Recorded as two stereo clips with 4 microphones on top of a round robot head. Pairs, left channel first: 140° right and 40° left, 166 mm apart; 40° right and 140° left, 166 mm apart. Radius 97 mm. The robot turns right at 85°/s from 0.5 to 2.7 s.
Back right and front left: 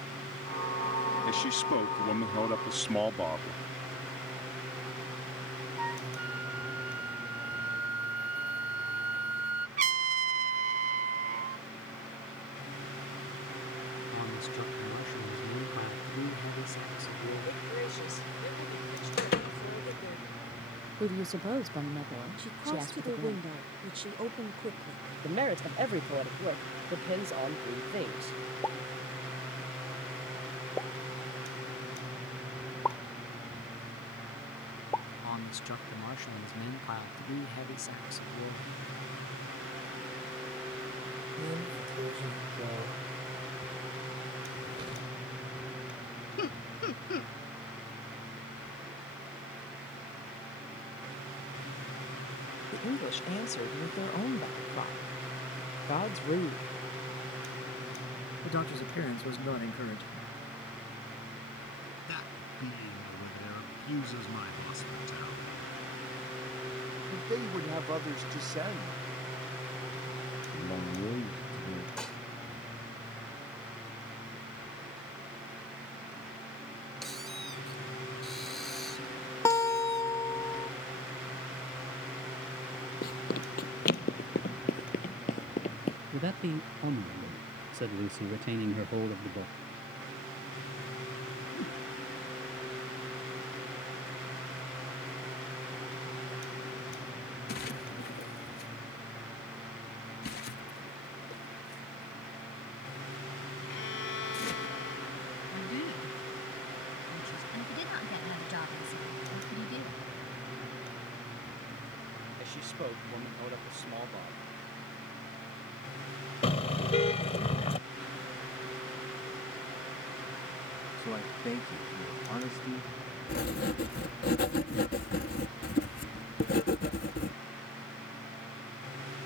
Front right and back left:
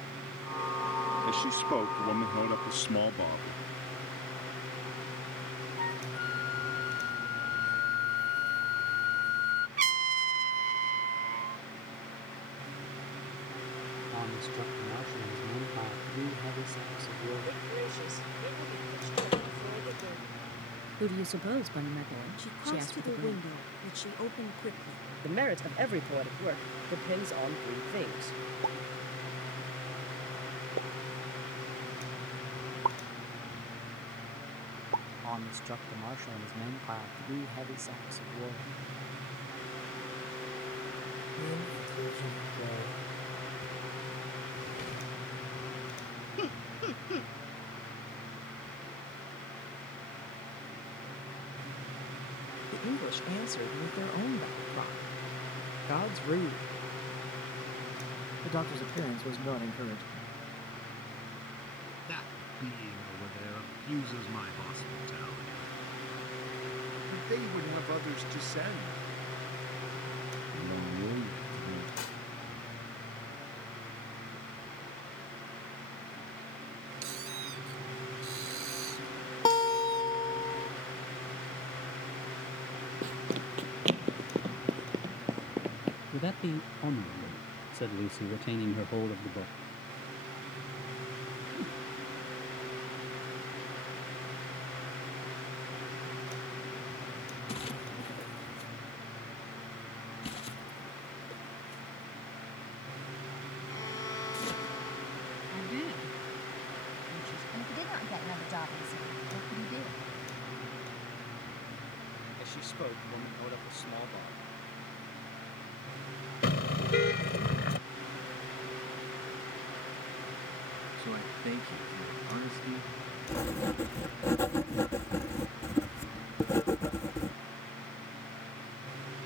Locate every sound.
1.3 s a man speaking: 170° right; by 3.6 s 50° right
5.8 s a flute: 40° right
9.8 s a trumpet: 90° left
14.1 s a man speaking: 155° right
17.4 s a woman speaking: 175° right
19.2 s a door slam: 105° right
21.0 s a woman speaking: 110° left
22.4 s a woman speaking: 20° right
25.2 s a man speaking: 95° left
28.6 s a pop: 140° left
35.2 s a man speaking: 145° right
41.4 s a drawer: 15° right
46.4 s laughter: 100° right
52.7 s a woman speaking: 85° right
58.4 s a man speaking: 110° right
62.1 s a man speaking: 125° right
67.1 s a man speaking: 110° left
70.5 s a man speaking: 155° left
72.0 s dishes clattering: 55° right
77.0 s a squeak: 135° left
79.5 s a guitar: 80° right
83.0 s running footsteps: 175° right; by 86.0 s 135° right
86.1 s a man speaking: 5° left
91.5 s a whoosh: 160° right
97.5 s a splash: 100° right
103.7 s a violin: 115° right
105.5 s a woman speaking: 135° right
107.5 s a woman speaking: 115° right
112.4 s a man speaking: 10° right
116.4 s a car horn: 80° right
121.0 s a man speaking: 145° left
123.3 s writing: 115° right